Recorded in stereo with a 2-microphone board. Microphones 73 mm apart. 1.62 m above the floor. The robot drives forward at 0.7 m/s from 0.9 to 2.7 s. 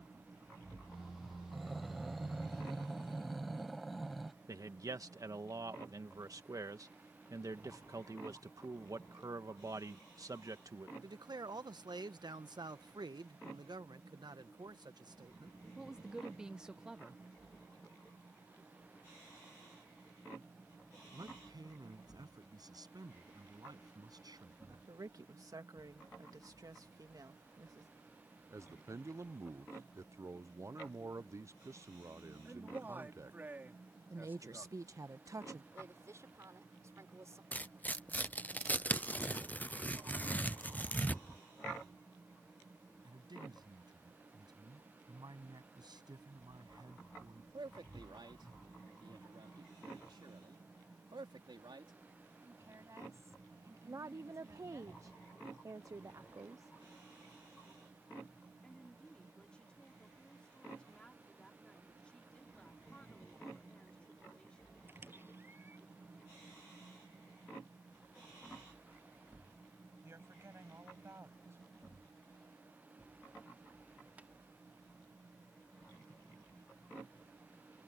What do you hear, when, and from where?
1.5 s breathing: centre (ahead or behind)
4.5 s a man speaking: 50° right (ahead or behind)
11.0 s a man speaking: 65° right (ahead or behind)
15.8 s a woman speaking: 10° right (ahead or behind)
21.1 s a man speaking: 60° right (ahead or behind)
24.9 s a woman speaking: 55° right (ahead or behind)
28.5 s a man speaking: 40° right (ahead or behind)
32.5 s a man speaking: 25° right (ahead or behind)
34.1 s a woman speaking: 45° right (ahead or behind)
35.7 s a woman speaking: 40° right (ahead or behind)
37.5 s tearing paper: 20° left (ahead or behind)
43.0 s a man speaking: 65° right (ahead or behind)
47.5 s a man speaking: 85° right
52.4 s a woman speaking: 40° right (ahead or behind)
53.9 s a woman speaking: 45° right (ahead or behind)
58.6 s a woman speaking: 15° left (ahead or behind)
64.9 s a squeak: 30° right (ahead or behind)
70.0 s a woman speaking: 35° right (ahead or behind)
74.2 s tapping: 20° right (ahead or behind)